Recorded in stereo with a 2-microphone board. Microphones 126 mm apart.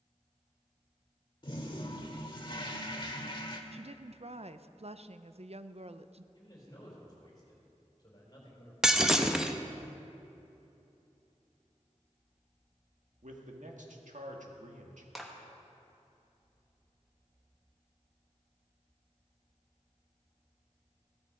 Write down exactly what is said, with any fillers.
She didn't rise, blushing as a young girl at Goodness knows what's wasted, so that nothing but her precious memories remain. With the next charge of re-engineering,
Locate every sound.
1.4 s a toilet flushing: 40° left (ahead or behind), 1.2 m
3.7 s a woman speaking: 55° right (ahead or behind), 0.6 m
6.3 s a man speaking: 35° left (ahead or behind), 4.5 m
8.8 s breaking glass: 5° right (ahead or behind), 0.8 m
13.2 s a man speaking: 85° right, 1.8 m
15.2 s a clap: centre (ahead or behind), 1.7 m